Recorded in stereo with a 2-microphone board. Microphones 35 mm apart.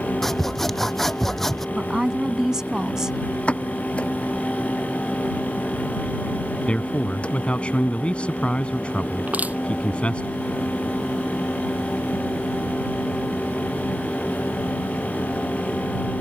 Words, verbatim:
or either of these false. Therefore, without showing the least surprise or trouble, he confessed it.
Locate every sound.
0.2 s sawing: 5° left (ahead or behind)
1.8 s a woman speaking: 15° right (ahead or behind)
3.5 s a pop: 35° left (ahead or behind)
6.7 s a man speaking: 40° left (ahead or behind)
9.3 s crushing: 50° right (ahead or behind)